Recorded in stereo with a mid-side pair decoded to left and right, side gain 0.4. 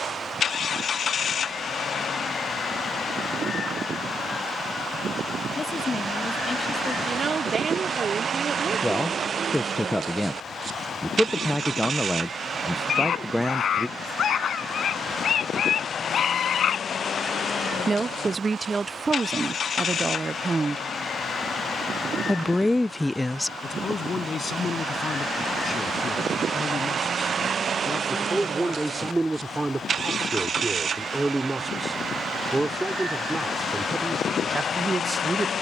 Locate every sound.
5.5 s a woman speaking: 30° left
7.1 s a woman speaking: 50° right
8.8 s a man speaking: 5° left
12.9 s a scream: 60° left
17.9 s a woman speaking: 35° right
22.3 s a woman speaking: 10° left
23.6 s a man speaking: 40° left
28.1 s a man speaking: 20° right
34.5 s a man speaking: 35° right